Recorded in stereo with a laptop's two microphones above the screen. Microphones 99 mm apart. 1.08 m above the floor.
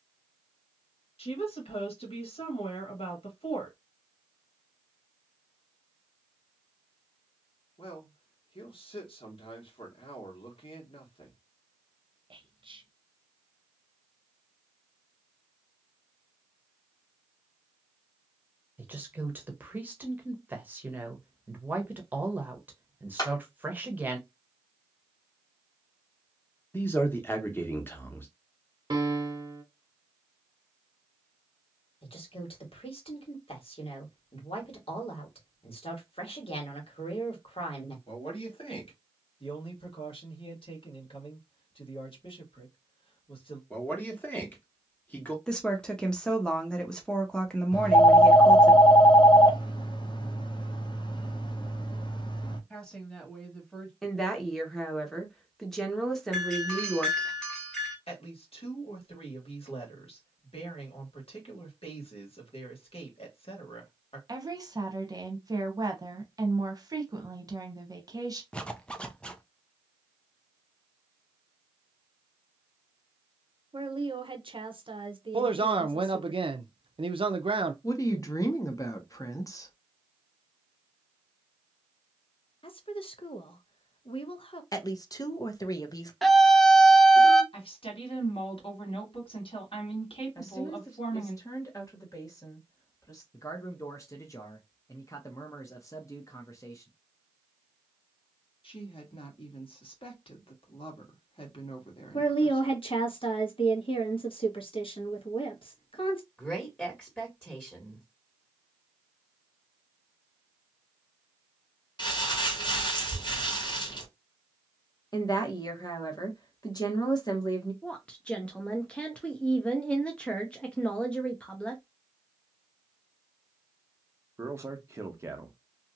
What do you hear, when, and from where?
1.2 s a woman speaking: 75° left (ahead or behind), 1.6 m
7.8 s a man speaking: 65° left (ahead or behind), 1.6 m
12.3 s whispering: 55° right (ahead or behind), 0.6 m
18.8 s a woman speaking: 15° right (ahead or behind), 0.8 m
23.2 s a clap: 40° left (ahead or behind), 0.8 m
26.7 s a man speaking: 25° left (ahead or behind), 0.8 m
28.9 s a piano: 45° right (ahead or behind), 0.9 m
32.0 s a woman speaking: 70° left (ahead or behind), 1.7 m
38.1 s a man speaking: 65° left (ahead or behind), 1.8 m
39.4 s a man speaking: 60° left (ahead or behind), 1.7 m
43.7 s a man speaking: 15° left (ahead or behind), 1.6 m
45.5 s a woman speaking: 10° left (ahead or behind), 0.7 m
47.7 s a phone ringing: 50° left (ahead or behind), 0.7 m
52.7 s a woman speaking: 5° left (ahead or behind), 1.8 m
54.0 s a woman speaking: 5° left (ahead or behind), 1.4 m
56.3 s a doorbell: 10° left (ahead or behind), 2.0 m
58.1 s a woman speaking: 75° left (ahead or behind), 1.6 m
64.3 s a woman speaking: 35° right (ahead or behind), 0.8 m
68.5 s a zipper: 10° left (ahead or behind), 0.6 m
73.7 s a woman speaking: 55° right (ahead or behind), 0.6 m
75.3 s a man speaking: 60° right (ahead or behind), 0.6 m
77.8 s a woman speaking: 35° left (ahead or behind), 0.7 m
82.6 s a woman speaking: 65° left (ahead or behind), 0.8 m
84.7 s a woman speaking: 40° left (ahead or behind), 0.7 m
86.2 s a scream: centre (ahead or behind), 0.8 m
87.5 s a woman speaking: 60° left (ahead or behind), 1.9 m
90.3 s a woman speaking: 35° left (ahead or behind), 1.7 m
93.3 s a man speaking: 35° left (ahead or behind), 0.6 m
98.6 s a woman speaking: 60° left (ahead or behind), 1.5 m
102.1 s a woman speaking: 60° left (ahead or behind), 1.3 m
106.4 s a woman speaking: 10° left (ahead or behind), 1.8 m
112.0 s crumpling: 45° left (ahead or behind), 1.7 m
115.1 s a woman speaking: 40° left (ahead or behind), 1.4 m
117.8 s a woman speaking: 10° left (ahead or behind), 0.6 m
124.4 s a man speaking: 30° right (ahead or behind), 1.0 m